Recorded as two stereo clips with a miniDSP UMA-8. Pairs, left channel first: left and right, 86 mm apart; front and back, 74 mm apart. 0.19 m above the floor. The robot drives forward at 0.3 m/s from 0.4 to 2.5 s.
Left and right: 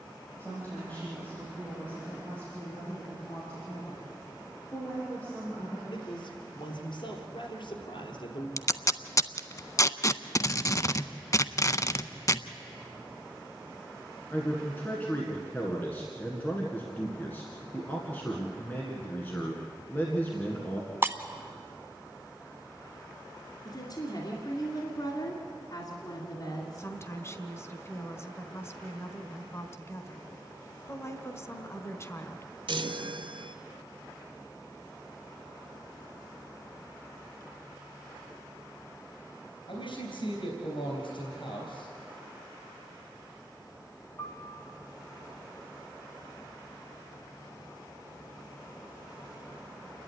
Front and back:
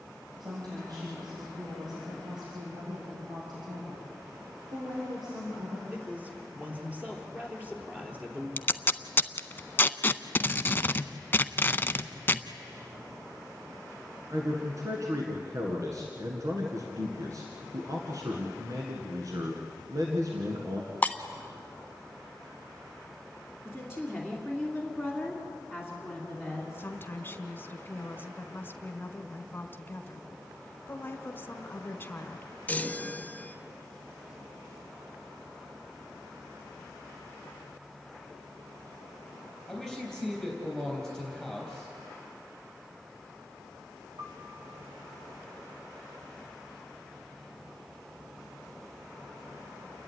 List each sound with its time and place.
0.4 s a woman speaking: 160° left, 6.5 m
5.9 s a man speaking: 110° left, 3.5 m
8.6 s tape being pulled: 50° left, 0.5 m
14.3 s a man speaking: 155° left, 2.0 m
21.0 s breaking glass: 50° right, 0.9 m
23.6 s a woman speaking: 100° left, 2.5 m
26.8 s a woman speaking: 50° left, 1.4 m
32.7 s a chime: 70° right, 0.6 m
39.7 s a man speaking: 100° left, 4 m
44.2 s a piano: 150° left, 1.0 m